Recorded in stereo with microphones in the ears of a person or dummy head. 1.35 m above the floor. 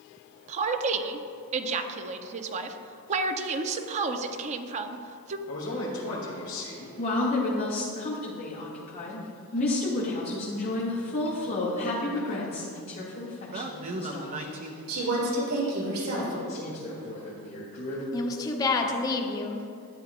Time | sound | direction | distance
0.5 | a woman speaking | 40° right (ahead or behind) | 0.7 m
5.5 | a man speaking | 70° left (ahead or behind) | 2.5 m
7.0 | a woman speaking | 45° left (ahead or behind) | 1.8 m
13.5 | a man speaking | 35° right (ahead or behind) | 0.7 m
14.9 | a woman speaking | 90° right | 2.5 m
16.5 | a man speaking | 45° left (ahead or behind) | 1.9 m
18.1 | a woman speaking | 20° left (ahead or behind) | 1.1 m